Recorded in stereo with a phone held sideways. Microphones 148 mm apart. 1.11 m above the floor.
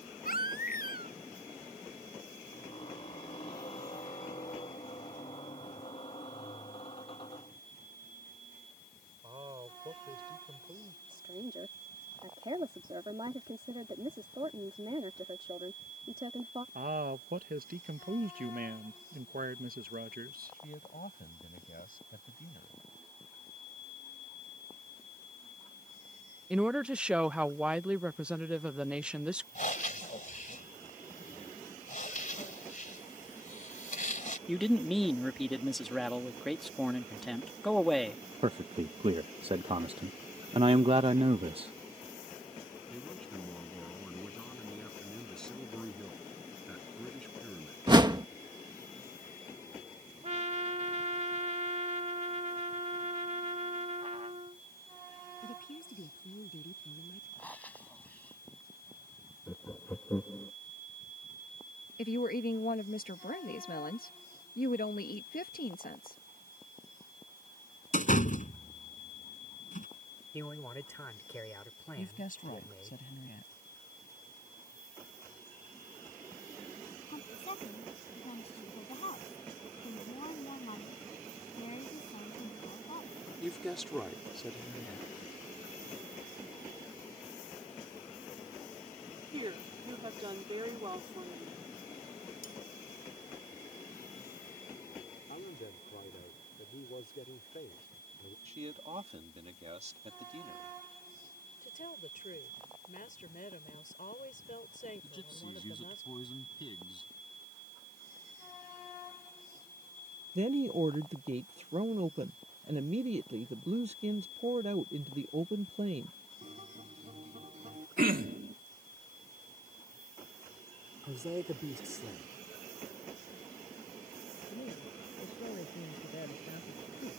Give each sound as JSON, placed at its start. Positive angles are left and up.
{"t": 0.2, "sound": "a baby crying", "side_deg": 85}
{"t": 2.5, "sound": "a squeak", "side_deg": 40}
{"t": 9.2, "sound": "a man speaking", "side_deg": -35}
{"t": 11.1, "sound": "a woman speaking", "side_deg": -35}
{"t": 16.8, "sound": "a man speaking", "side_deg": -75}
{"t": 20.5, "sound": "a man speaking", "side_deg": 75}
{"t": 26.5, "sound": "a woman speaking", "side_deg": -5}
{"t": 29.6, "sound": "breathing", "side_deg": 60}
{"t": 34.5, "sound": "a man speaking", "side_deg": 0}
{"t": 38.4, "sound": "a man speaking", "side_deg": -40}
{"t": 42.9, "sound": "a man speaking", "side_deg": 5}
{"t": 47.9, "sound": "a whoosh", "side_deg": -30}
{"t": 50.2, "sound": "a trumpet", "side_deg": -45}
{"t": 55.4, "sound": "a woman speaking", "side_deg": 70}
{"t": 57.4, "sound": "breathing", "side_deg": 10}
{"t": 59.5, "sound": "laughter", "side_deg": 15}
{"t": 62.0, "sound": "a woman speaking", "side_deg": 80}
{"t": 67.9, "sound": "a door slam", "side_deg": 60}
{"t": 70.3, "sound": "a man speaking", "side_deg": 20}
{"t": 72.0, "sound": "a woman speaking", "side_deg": 65}
{"t": 77.1, "sound": "a woman speaking", "side_deg": 45}
{"t": 83.4, "sound": "a woman speaking", "side_deg": 0}
{"t": 89.3, "sound": "a woman speaking", "side_deg": -35}
{"t": 92.4, "sound": "cutlery clinking", "side_deg": 70}
{"t": 95.3, "sound": "a man speaking", "side_deg": 85}
{"t": 98.5, "sound": "a man speaking", "side_deg": -45}
{"t": 101.6, "sound": "a woman speaking", "side_deg": 65}
{"t": 105.0, "sound": "a man speaking", "side_deg": 30}
{"t": 110.3, "sound": "a woman speaking", "side_deg": -45}
{"t": 116.4, "sound": "a guitar", "side_deg": -50}
{"t": 118.0, "sound": "throat clearing", "side_deg": -70}
{"t": 121.0, "sound": "a man speaking", "side_deg": -20}
{"t": 124.5, "sound": "a man speaking", "side_deg": 80}